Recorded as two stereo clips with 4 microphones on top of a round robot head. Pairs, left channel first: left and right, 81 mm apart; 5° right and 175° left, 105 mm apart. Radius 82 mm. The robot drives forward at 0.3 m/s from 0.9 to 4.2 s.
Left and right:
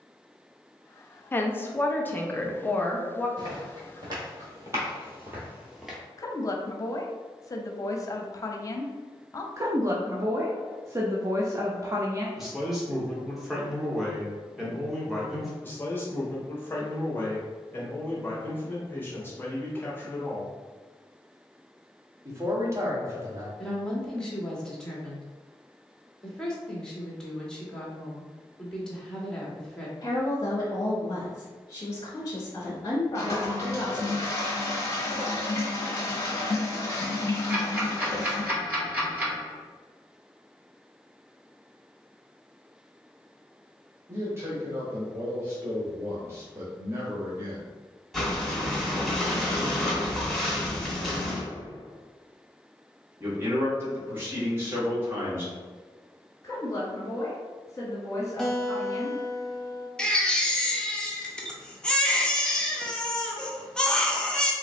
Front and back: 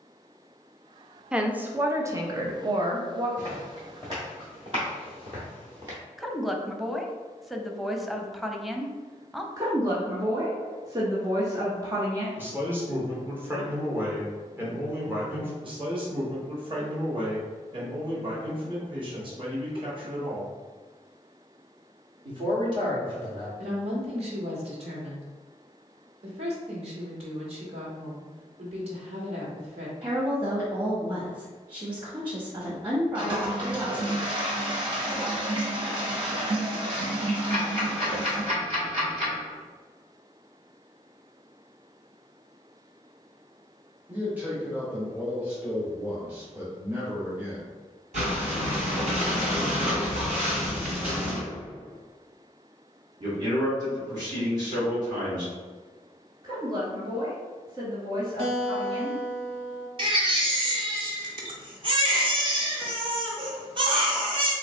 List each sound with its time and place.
1.3 s a woman speaking: 105° left, 0.6 m; by 3.3 s 155° left, 0.9 m
3.4 s footsteps: 115° right, 1.7 m; by 6.0 s straight behind, 0.8 m
6.2 s a woman speaking: 90° left, 0.6 m
9.6 s a woman speaking: 135° right, 0.6 m
12.4 s a man speaking: 170° right, 1.0 m
15.6 s a man speaking: 150° left, 1.2 m
22.2 s a man speaking: 140° right, 1.3 m
23.6 s a woman speaking: 170° left, 1.5 m
30.0 s a woman speaking: 140° left, 1.2 m
33.1 s a toilet flushing: 135° left, 1.0 m
37.5 s ticking: 155° right, 1.6 m
44.1 s a man speaking: 120° right, 1.1 m
48.1 s breathing: straight behind, 1.9 m
53.2 s a man speaking: 145° right, 1.5 m
56.4 s a woman speaking: 135° left, 1.8 m
58.4 s a guitar: 170° left, 0.7 m
60.0 s a baby crying: 165° left, 0.8 m